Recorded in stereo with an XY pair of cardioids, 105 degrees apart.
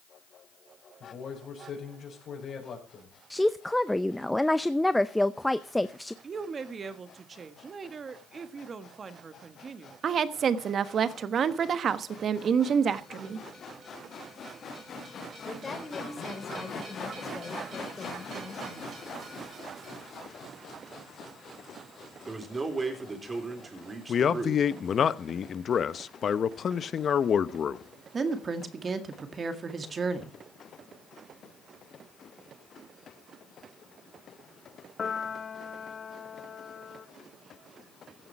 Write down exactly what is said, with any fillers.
The boys were sitting just where they had left them. She's clever, you know, and I should never feel quite safe if she... You may be able to change later if you don't find her continuing. I had sense enough left to run for the house with them Injuns after me. With that, you may be satisfied that you make this way. There was no way for the children to reach We obviate monotony in dress by replenishing our wardrobe. Then the prince began to prepare for his journey.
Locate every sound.
1.0 s a man speaking: 55° left, 5.5 m
3.3 s a woman speaking: 5° left, 0.5 m
6.2 s a woman speaking: 40° right, 1.6 m
10.0 s a woman speaking: 55° right, 1.2 m
15.4 s a woman speaking: 30° left, 4.5 m
22.3 s a man speaking: 30° right, 4 m
24.1 s a man speaking: 45° left, 0.9 m
28.1 s a woman speaking: 40° right, 2 m
35.0 s a piano: 40° left, 1.1 m